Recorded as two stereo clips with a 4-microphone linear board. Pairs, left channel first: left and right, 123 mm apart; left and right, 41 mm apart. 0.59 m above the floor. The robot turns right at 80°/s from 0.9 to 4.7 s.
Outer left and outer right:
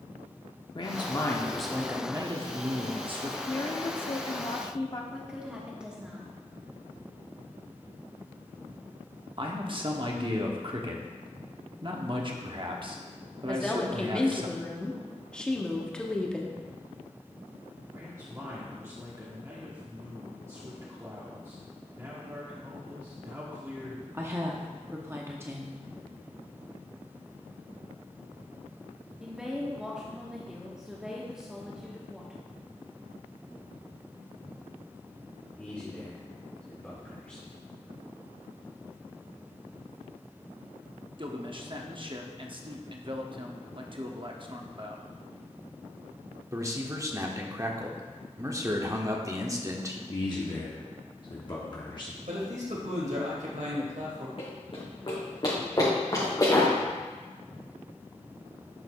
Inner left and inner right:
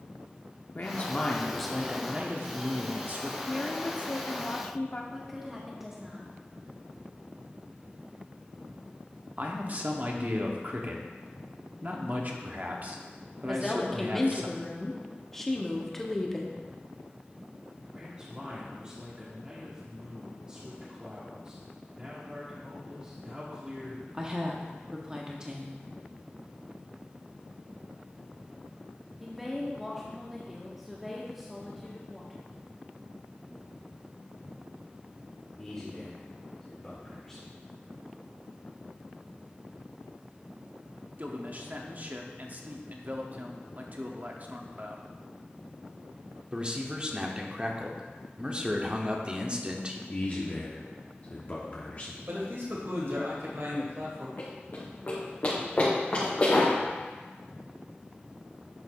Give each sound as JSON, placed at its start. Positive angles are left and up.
{"t": 0.8, "sound": "a man speaking", "azimuth_deg": 120, "distance_m": 1.0}
{"t": 3.5, "sound": "a woman speaking", "azimuth_deg": 30, "distance_m": 1.0}
{"t": 5.1, "sound": "a woman speaking", "side_deg": -5, "distance_m": 1.3}
{"t": 9.4, "sound": "a man speaking", "side_deg": -40, "distance_m": 1.1}
{"t": 13.5, "sound": "a woman speaking", "side_deg": 5, "distance_m": 1.0}
{"t": 17.9, "sound": "a man speaking", "side_deg": -25, "distance_m": 1.4}
{"t": 24.1, "sound": "a woman speaking", "side_deg": -20, "distance_m": 0.8}
{"t": 29.2, "sound": "a woman speaking", "side_deg": -5, "distance_m": 1.1}
{"t": 35.6, "sound": "a man speaking", "side_deg": 10, "distance_m": 1.6}
{"t": 41.2, "sound": "a man speaking", "side_deg": -40, "distance_m": 1.0}
{"t": 46.5, "sound": "a man speaking", "side_deg": -25, "distance_m": 1.0}
{"t": 50.1, "sound": "a man speaking", "side_deg": 40, "distance_m": 1.2}
{"t": 52.3, "sound": "a man speaking", "side_deg": -75, "distance_m": 2.0}
{"t": 54.4, "sound": "running footsteps", "side_deg": 50, "distance_m": 3.5}